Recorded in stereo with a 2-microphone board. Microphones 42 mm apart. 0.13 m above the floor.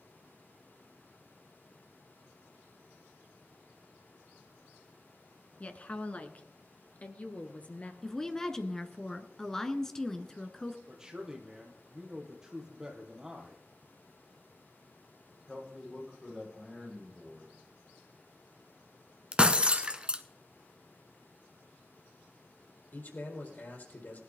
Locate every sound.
5.6 s a woman speaking: 30° left (ahead or behind), 1.3 m; by 7.9 s 35° left (ahead or behind), 2 m
8.0 s a woman speaking: 10° left (ahead or behind), 1.2 m
10.9 s a man speaking: 15° right (ahead or behind), 3.5 m
15.5 s a man speaking: 10° left (ahead or behind), 9 m
19.3 s breaking glass: 25° right (ahead or behind), 0.9 m
22.9 s a man speaking: 50° left (ahead or behind), 4 m